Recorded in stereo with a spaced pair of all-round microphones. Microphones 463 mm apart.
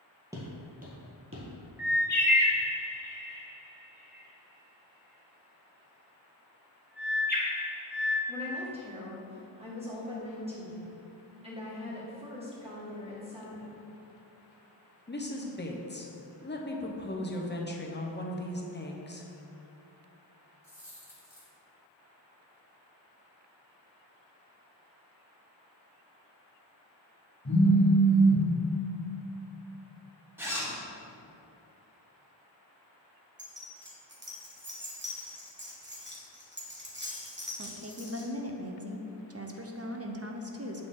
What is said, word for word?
When I left Harrow, I was all but nineteen, and I had at first gone there at seven. Missus Bates, let me propose your venturing on one of these eggs. Won't take me but a minute, Nancy. Jasper's gone and Thomas too.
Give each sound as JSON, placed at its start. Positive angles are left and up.
{"t": 0.3, "sound": "footsteps", "side_deg": -5, "distance_m": 1.9}
{"t": 1.8, "sound": "a bird", "side_deg": 20, "distance_m": 1.2}
{"t": 8.3, "sound": "a woman speaking", "side_deg": -15, "distance_m": 1.8}
{"t": 15.1, "sound": "a woman speaking", "side_deg": 25, "distance_m": 0.7}
{"t": 20.6, "sound": "a dropped coin", "side_deg": 5, "distance_m": 1.6}
{"t": 27.4, "sound": "a phone buzzing", "side_deg": 40, "distance_m": 1.1}
{"t": 30.4, "sound": "a zipper", "side_deg": -5, "distance_m": 1.2}
{"t": 33.4, "sound": "keys jangling", "side_deg": -25, "distance_m": 1.0}
{"t": 37.6, "sound": "a woman speaking", "side_deg": -35, "distance_m": 0.6}